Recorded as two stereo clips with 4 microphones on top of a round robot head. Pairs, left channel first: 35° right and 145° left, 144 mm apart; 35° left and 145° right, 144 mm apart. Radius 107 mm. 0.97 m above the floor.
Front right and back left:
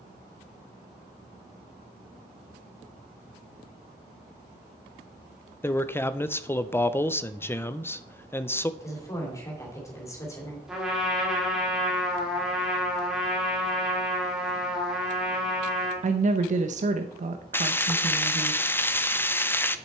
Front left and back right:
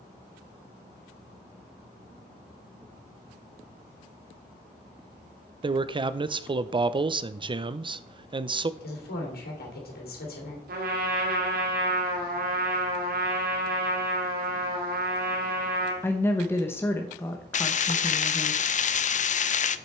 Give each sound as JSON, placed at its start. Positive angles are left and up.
{"t": 5.6, "sound": "a man speaking", "azimuth_deg": -105, "distance_m": 0.5}
{"t": 8.8, "sound": "a woman speaking", "azimuth_deg": 35, "distance_m": 2.5}
{"t": 10.7, "sound": "a trumpet", "azimuth_deg": -130, "distance_m": 1.7}
{"t": 16.0, "sound": "a woman speaking", "azimuth_deg": 110, "distance_m": 0.8}
{"t": 17.5, "sound": "frying", "azimuth_deg": 35, "distance_m": 0.5}